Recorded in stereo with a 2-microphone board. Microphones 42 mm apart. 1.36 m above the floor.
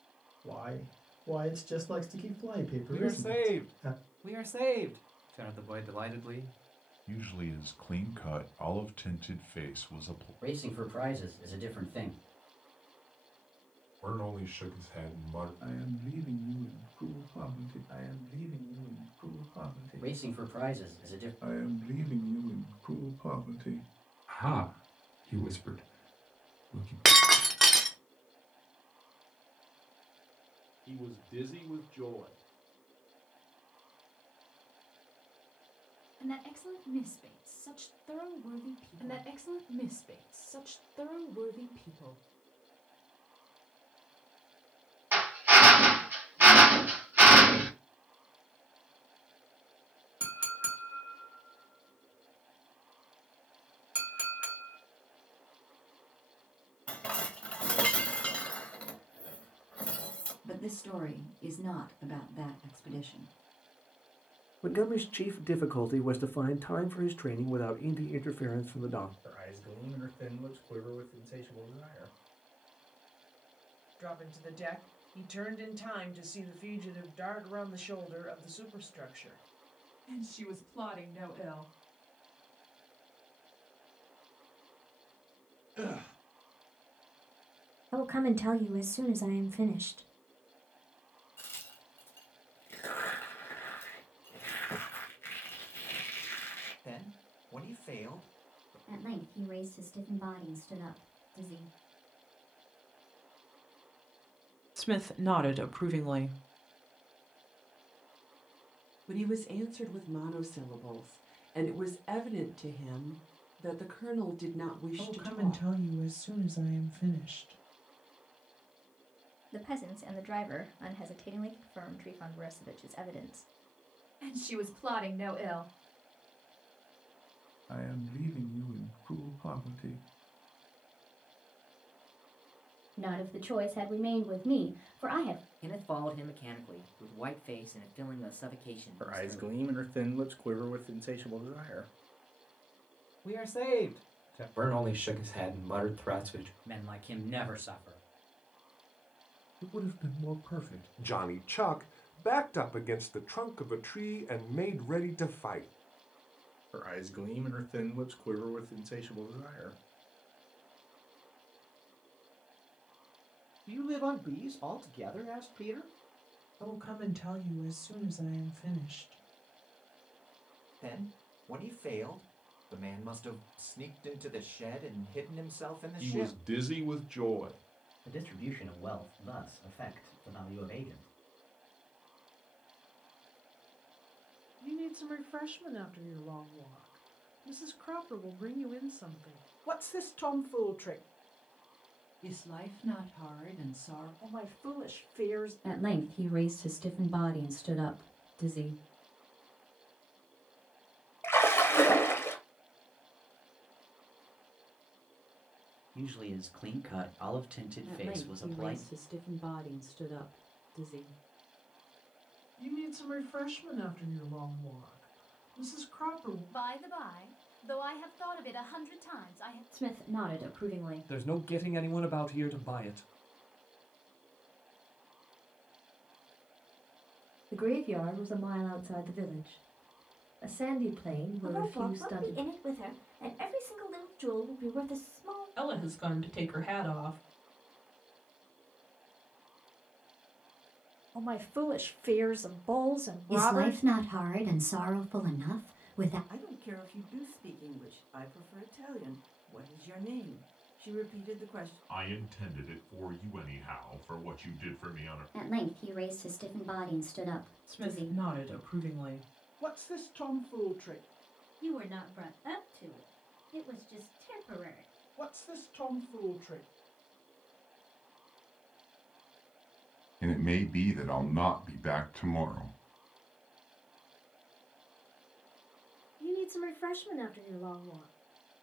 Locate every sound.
0.4 s a man speaking: 20° right (ahead or behind), 1.6 m
2.9 s a man speaking: 45° left (ahead or behind), 0.5 m
4.2 s a man speaking: 65° right (ahead or behind), 0.7 m
7.1 s a man speaking: 40° left (ahead or behind), 0.6 m
10.4 s a man speaking: 40° right (ahead or behind), 1.5 m
14.0 s a man speaking: 75° right (ahead or behind), 2.0 m
15.6 s a man speaking: 30° right (ahead or behind), 1.6 m
17.9 s a man speaking: 75° right (ahead or behind), 1.5 m
20.0 s a man speaking: 85° right, 1.3 m
21.4 s a man speaking: 25° right (ahead or behind), 1.2 m
24.3 s a man speaking: 5° left (ahead or behind), 1.4 m
27.1 s breaking glass: 5° right (ahead or behind), 0.5 m
30.9 s a man speaking: 30° right (ahead or behind), 0.7 m
36.2 s a woman speaking: 25° left (ahead or behind), 1.2 m
39.0 s a woman speaking: centre (ahead or behind), 0.6 m
45.1 s a drill: 65° right (ahead or behind), 1.7 m
50.2 s a clink: 45° right (ahead or behind), 1.2 m
56.9 s dishes clattering: 25° left (ahead or behind), 0.7 m
60.4 s a woman speaking: 20° left (ahead or behind), 0.9 m
64.6 s a man speaking: 60° left (ahead or behind), 0.5 m
69.2 s a man speaking: 75° right (ahead or behind), 1.9 m
74.0 s a woman speaking: 20° right (ahead or behind), 1.2 m
80.1 s a woman speaking: 5° left (ahead or behind), 1.7 m
85.8 s a gasp: 30° right (ahead or behind), 0.8 m
87.9 s a woman speaking: 85° right, 0.7 m
91.4 s a crack: 70° left (ahead or behind), 0.8 m
96.8 s a man speaking: 50° left (ahead or behind), 1.0 m
98.9 s a woman speaking: 85° right, 1.9 m
104.8 s a woman speaking: centre (ahead or behind), 0.5 m
109.1 s a woman speaking: 5° right (ahead or behind), 0.7 m
115.0 s a woman speaking: 40° right (ahead or behind), 1.7 m
119.5 s a woman speaking: 5° left (ahead or behind), 0.6 m
124.2 s a woman speaking: 35° right (ahead or behind), 1.0 m
127.7 s a man speaking: 45° left (ahead or behind), 0.6 m
133.0 s a woman speaking: 40° right (ahead or behind), 1.4 m
135.6 s a man speaking: 40° left (ahead or behind), 0.6 m
139.0 s a man speaking: 60° right (ahead or behind), 0.5 m
143.2 s a man speaking: 75° left (ahead or behind), 0.5 m
144.6 s a man speaking: 35° right (ahead or behind), 1.3 m
146.7 s a man speaking: 60° right (ahead or behind), 1.0 m
149.6 s a man speaking: 55° left (ahead or behind), 0.8 m
151.0 s a man speaking: 65° left (ahead or behind), 0.5 m
156.7 s a man speaking: 10° right (ahead or behind), 0.7 m
163.7 s a man speaking: 15° right (ahead or behind), 0.6 m
166.6 s a woman speaking: 10° right (ahead or behind), 1.7 m
170.8 s a man speaking: 40° right (ahead or behind), 0.9 m
176.0 s a man speaking: 15° right (ahead or behind), 0.8 m
178.1 s a man speaking: 50° left (ahead or behind), 1.1 m
184.6 s a woman speaking: 30° right (ahead or behind), 0.7 m
189.7 s a woman speaking: 50° left (ahead or behind), 0.7 m
192.2 s a woman speaking: 25° left (ahead or behind), 0.8 m
194.2 s a woman speaking: 85° right, 1.5 m
195.6 s a woman speaking: 35° right (ahead or behind), 1.6 m
201.2 s a splash: 80° left, 0.6 m
205.9 s a man speaking: 30° right (ahead or behind), 0.8 m
207.9 s a woman speaking: centre (ahead or behind), 0.5 m
212.6 s a woman speaking: 15° right (ahead or behind), 1.8 m
216.5 s a woman speaking: 65° left (ahead or behind), 0.7 m
219.7 s a woman speaking: 40° right (ahead or behind), 0.6 m
221.1 s a man speaking: 70° left (ahead or behind), 0.6 m
227.5 s a woman speaking: 30° right (ahead or behind), 1.5 m
231.4 s a woman speaking: 75° right (ahead or behind), 1.4 m
235.6 s a woman speaking: 5° right (ahead or behind), 1.8 m
241.2 s a woman speaking: 65° right (ahead or behind), 0.7 m
243.3 s a woman speaking: 65° right (ahead or behind), 0.9 m
246.3 s a woman speaking: 45° right (ahead or behind), 1.0 m
251.9 s a man speaking: 15° right (ahead or behind), 1.9 m
255.3 s a woman speaking: 25° left (ahead or behind), 1.0 m
257.7 s a woman speaking: 40° right (ahead or behind), 1.7 m
259.6 s a woman speaking: 35° left (ahead or behind), 0.7 m
261.6 s a woman speaking: 55° right (ahead or behind), 0.8 m
265.2 s a woman speaking: 55° left (ahead or behind), 1.0 m
270.2 s a man speaking: 25° left (ahead or behind), 0.7 m
276.2 s a woman speaking: 55° left (ahead or behind), 0.7 m